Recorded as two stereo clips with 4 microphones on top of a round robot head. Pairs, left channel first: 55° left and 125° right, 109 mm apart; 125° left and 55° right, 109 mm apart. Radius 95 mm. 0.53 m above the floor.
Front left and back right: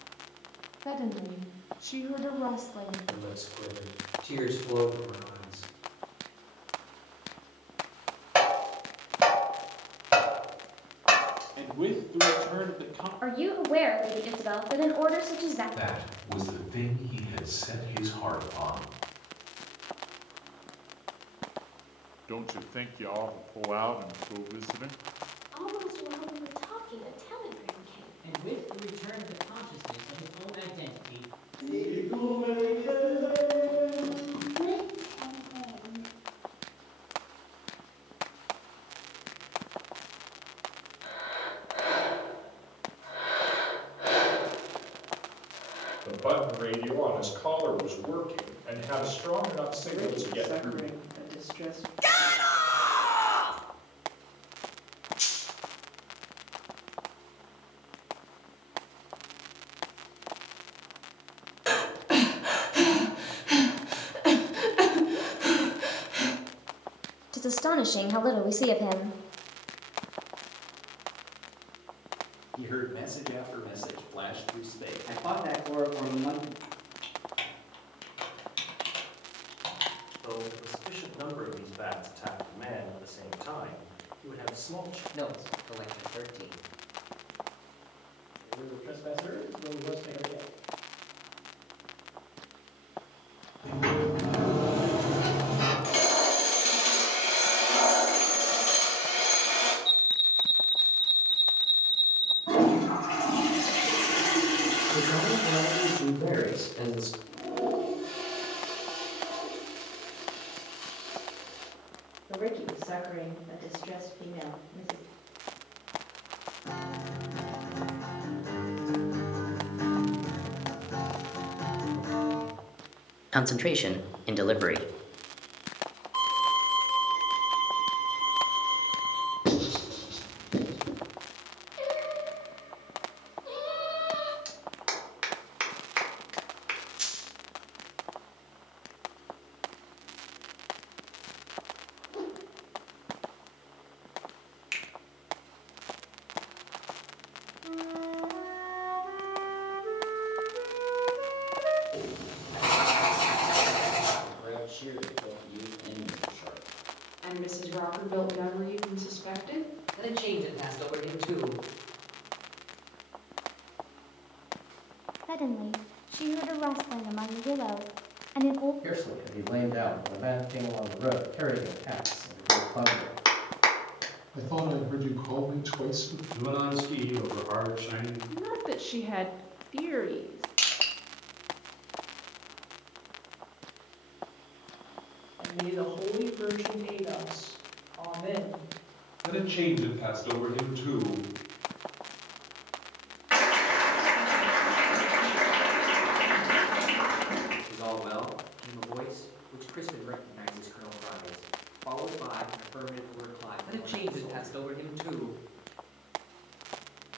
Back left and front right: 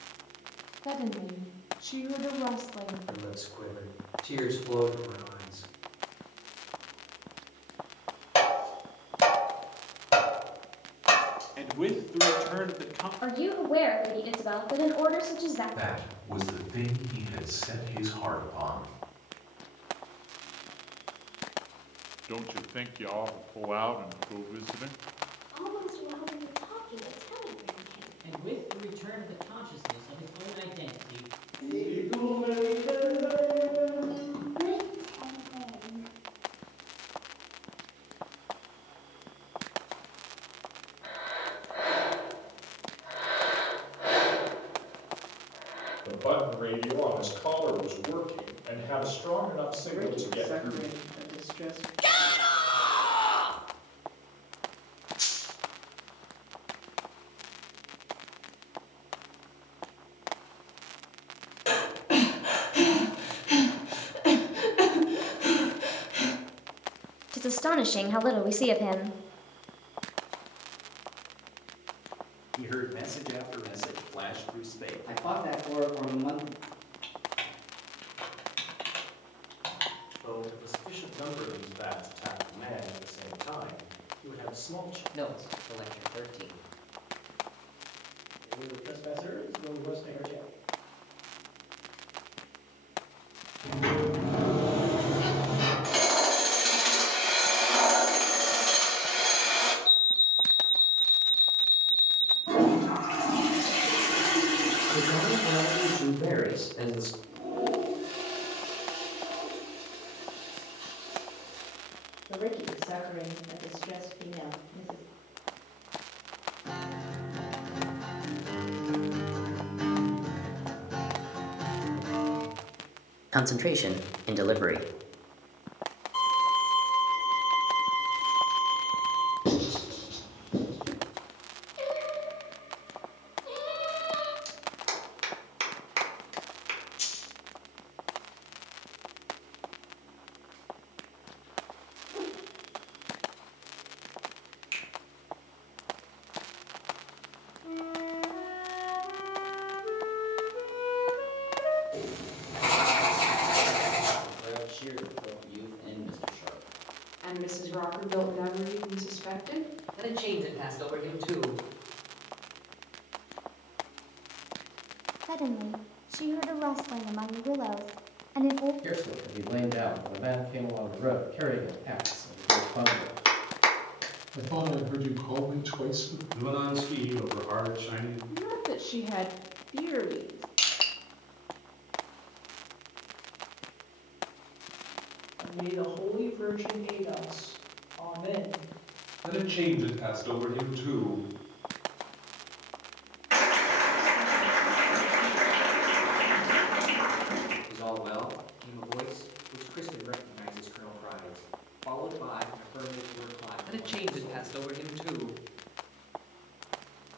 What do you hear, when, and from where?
0.8 s a woman speaking: 95° left, 1.2 m
3.1 s a man speaking: 85° left, 3 m
8.3 s tapping: 155° left, 2.5 m
11.6 s a man speaking: 140° right, 1.1 m
13.2 s a woman speaking: 160° left, 0.9 m
15.8 s a man speaking: 5° left, 3.5 m
22.3 s a man speaking: 110° right, 0.6 m
25.5 s a woman speaking: 135° left, 1.8 m
28.2 s a man speaking: 10° right, 3.5 m
31.6 s laughter: 90° left, 1.7 m
34.6 s a child speaking: 20° left, 1.9 m
41.0 s breathing: 60° left, 3 m
46.0 s a man speaking: 145° left, 3.5 m
49.8 s a woman speaking: 85° right, 1.2 m
52.0 s a shout: 110° left, 1.0 m
55.2 s a dropped coin: 70° left, 1.3 m
61.7 s breathing: 140° left, 1.0 m
67.3 s a woman speaking: 50° left, 0.7 m
72.6 s a man speaking: 80° left, 1.7 m
75.1 s a man speaking: 145° left, 1.9 m
76.6 s typing on a keyboard: 65° left, 1.5 m
80.2 s a man speaking: 120° left, 2.5 m
85.1 s a man speaking: 100° left, 1.6 m
88.4 s a man speaking: 110° left, 3.5 m
93.6 s a sliding door: 110° left, 4 m
95.8 s hammering: 35° left, 1.6 m
99.8 s a fire alarm: 145° left, 1.8 m
102.5 s a toilet flushing: 100° left, 3 m
104.9 s a man speaking: 95° left, 3 m
107.3 s a toilet flushing: 25° right, 2.5 m
112.3 s a woman speaking: 120° left, 2.5 m
116.7 s a guitar: 25° left, 1.0 m
123.3 s a man speaking: 25° right, 0.7 m
126.1 s a violin: 105° left, 3 m
129.4 s writing: 150° left, 3.5 m
131.8 s singing: 95° left, 1.3 m
134.4 s a clap: 50° right, 1.6 m
137.0 s a dropped coin: 150° left, 0.8 m
142.1 s a whoosh: 10° left, 1.1 m
144.7 s a finger snap: 40° right, 1.6 m
147.6 s a flute: 170° left, 0.5 m
151.9 s writing: 95° left, 2.5 m
154.2 s a man speaking: 85° left, 3.5 m
157.2 s a woman speaking: 70° left, 2.5 m
160.0 s a man speaking: 10° left, 3 m
165.3 s a woman speaking: 10° right, 0.7 m
168.8 s a man speaking: 65° right, 3 m
172.1 s a clap: 95° left, 1.5 m
174.3 s a man speaking: 75° right, 2.5 m
176.3 s a man speaking: 90° right, 2 m
178.3 s a woman speaking: 140° left, 0.8 m
180.6 s crushing: 120° left, 1.4 m
185.4 s a woman speaking: 145° left, 3.5 m
189.2 s a man speaking: 10° left, 3 m
193.3 s a clap: 50° right, 2.5 m
197.7 s a man speaking: 120° left, 1.4 m
203.7 s a man speaking: 130° right, 1.2 m